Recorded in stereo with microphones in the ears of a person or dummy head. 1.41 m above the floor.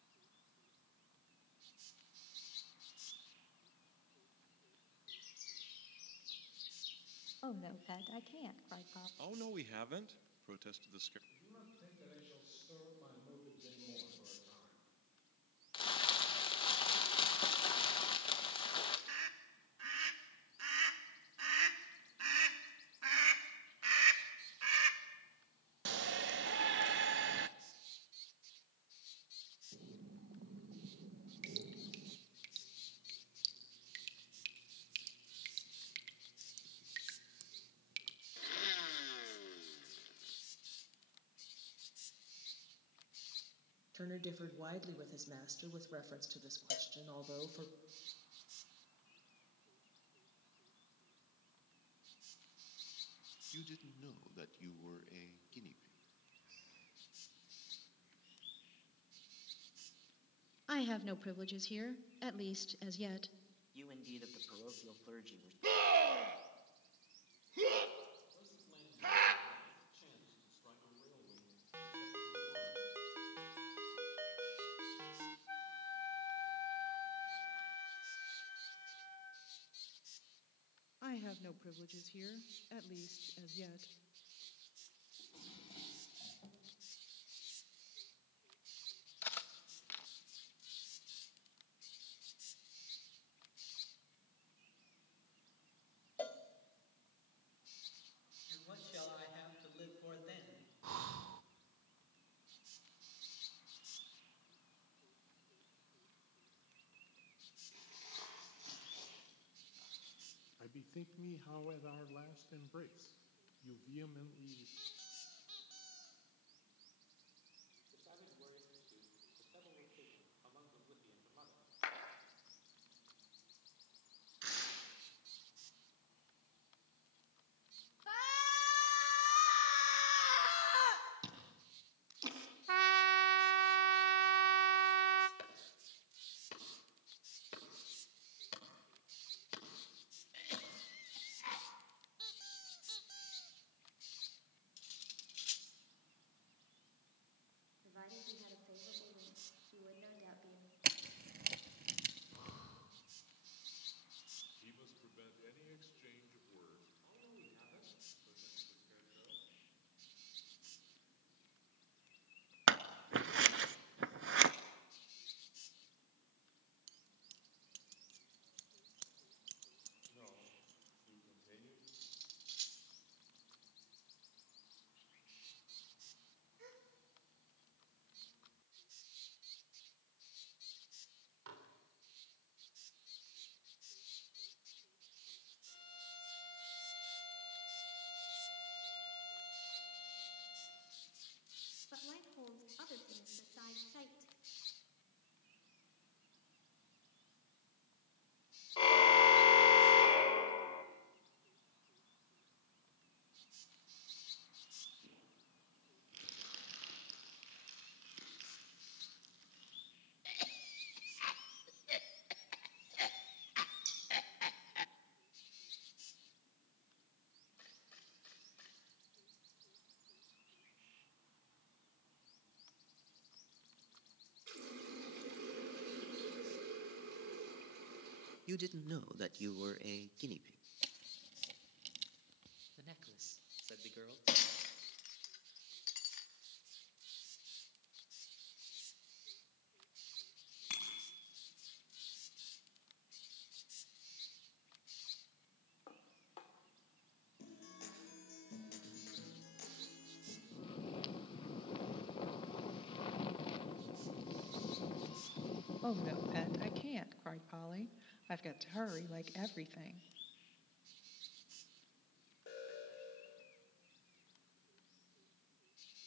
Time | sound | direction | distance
5.1 | a bird | 55° left (ahead or behind) | 3.5 m
7.4 | a woman speaking | 25° left (ahead or behind) | 1.4 m
9.2 | a man speaking | 55° right (ahead or behind) | 0.6 m
11.3 | a man speaking | 10° right (ahead or behind) | 7 m
15.7 | crumpling | 20° left (ahead or behind) | 1.5 m
19.1 | a scream | 80° right | 2 m
25.9 | a shout | 60° right (ahead or behind) | 0.9 m
29.7 | breathing | 55° right (ahead or behind) | 1.0 m
31.4 | dripping | 60° right (ahead or behind) | 1.8 m
38.4 | a blender | 45° left (ahead or behind) | 0.6 m
43.9 | a woman speaking | 20° right (ahead or behind) | 1.9 m
46.7 | a cowbell | 45° left (ahead or behind) | 0.8 m
53.5 | a man speaking | 50° left (ahead or behind) | 1.2 m
56.4 | whispering | 65° right (ahead or behind) | 8 m
60.7 | a woman speaking | 5° left (ahead or behind) | 1.1 m
63.7 | a man speaking | 5° right (ahead or behind) | 2.5 m
65.6 | a scream | 50° right (ahead or behind) | 3 m
68.3 | a man speaking | 30° left (ahead or behind) | 7.5 m
71.7 | a ringtone | 15° right (ahead or behind) | 0.7 m
75.5 | a flute | 10° left (ahead or behind) | 9 m
81.0 | a woman speaking | 45° left (ahead or behind) | 0.9 m
85.2 | a drawer | 35° left (ahead or behind) | 5 m
89.2 | cutlery clinking | 10° left (ahead or behind) | 0.9 m
96.2 | a cowbell | 5° left (ahead or behind) | 1.5 m
98.5 | a man speaking | 60° left (ahead or behind) | 5.5 m
100.8 | breathing | 75° right (ahead or behind) | 0.6 m
107.7 | tearing paper | 40° right (ahead or behind) | 9.5 m
110.6 | a man speaking | 80° left | 1.1 m
114.8 | a squeak | 45° right (ahead or behind) | 2.5 m
117.9 | a man speaking | 35° right (ahead or behind) | 5 m
121.8 | a clap | 85° left | 4 m
124.4 | tearing paper | 65° right (ahead or behind) | 5.5 m
128.1 | a shout | 40° left (ahead or behind) | 1.7 m
131.2 | chewing | 20° right (ahead or behind) | 5 m
132.7 | a trumpet | 60° right (ahead or behind) | 0.7 m
135.4 | chopping | 45° left (ahead or behind) | 5 m
140.3 | a cough | 45° left (ahead or behind) | 2.5 m
142.2 | a squeak | 25° right (ahead or behind) | 1.0 m
144.8 | cutlery clinking | 40° left (ahead or behind) | 0.9 m
147.8 | a woman speaking | 70° right (ahead or behind) | 3.5 m
150.8 | a camera shutter | 50° right (ahead or behind) | 0.9 m
152.3 | breathing | 25° left (ahead or behind) | 8 m
154.6 | a man speaking | 65° left (ahead or behind) | 4 m
157.0 | a man speaking | 75° right (ahead or behind) | 4 m
162.7 | scissors | 60° right (ahead or behind) | 0.8 m
166.9 | keys jangling | 60° right (ahead or behind) | 0.8 m
170.1 | a man speaking | 10° left (ahead or behind) | 7 m
171.9 | cutlery clinking | 65° right (ahead or behind) | 2.5 m
176.6 | a gasp | 55° right (ahead or behind) | 5.5 m
181.5 | dishes clattering | 80° right | 3 m
185.7 | a violin | 30° left (ahead or behind) | 5 m
191.9 | a woman speaking | 60° left (ahead or behind) | 3 m
198.8 | a car horn | 25° left (ahead or behind) | 3 m
205.0 | crumpling | 80° right | 7 m
210.2 | a cough | 50° left (ahead or behind) | 0.9 m
213.8 | scissors | 60° right (ahead or behind) | 7.5 m
217.5 | a gunshot | 5° left (ahead or behind) | 6 m
224.5 | a running tap | 60° right (ahead or behind) | 2.5 m
228.5 | a man speaking | 50° right (ahead or behind) | 0.5 m
230.8 | a camera shutter | 35° right (ahead or behind) | 1.3 m
232.8 | a man speaking | 55° right (ahead or behind) | 1.4 m
234.3 | breaking glass | 45° left (ahead or behind) | 1.7 m
240.7 | a bicycle bell | 40° left (ahead or behind) | 7.5 m
245.9 | dishes clattering | 35° left (ahead or behind) | 2.5 m
247.4 | a guitar | 55° left (ahead or behind) | 5 m
250.5 | snoring | 30° left (ahead or behind) | 0.8 m
255.8 | a woman speaking | 5° left (ahead or behind) | 1.4 m
262.5 | an alarm | 55° left (ahead or behind) | 5.5 m